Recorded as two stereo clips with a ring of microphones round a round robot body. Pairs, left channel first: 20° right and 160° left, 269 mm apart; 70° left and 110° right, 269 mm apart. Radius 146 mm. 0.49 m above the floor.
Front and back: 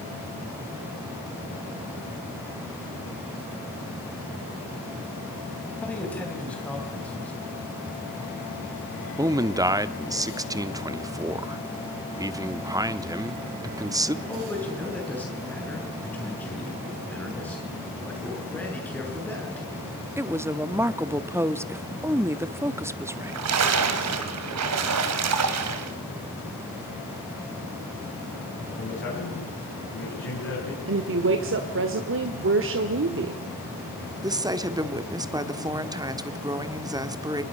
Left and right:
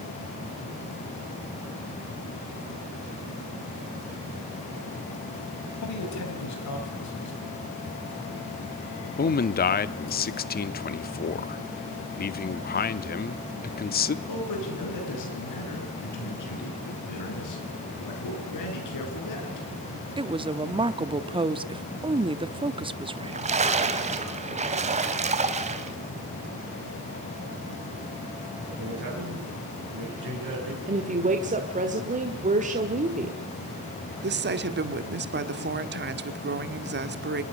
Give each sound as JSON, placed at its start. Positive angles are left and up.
{"t": 5.8, "sound": "a man speaking", "azimuth_deg": 60, "distance_m": 4.0}
{"t": 9.2, "sound": "a man speaking", "azimuth_deg": 90, "distance_m": 0.8}
{"t": 14.2, "sound": "a man speaking", "azimuth_deg": 60, "distance_m": 6.5}
{"t": 20.2, "sound": "a woman speaking", "azimuth_deg": -140, "distance_m": 0.8}
{"t": 23.1, "sound": "a splash", "azimuth_deg": 180, "distance_m": 1.9}
{"t": 28.7, "sound": "a man speaking", "azimuth_deg": -65, "distance_m": 5.0}
{"t": 30.9, "sound": "a woman speaking", "azimuth_deg": -170, "distance_m": 1.5}
{"t": 34.2, "sound": "a woman speaking", "azimuth_deg": -135, "distance_m": 1.5}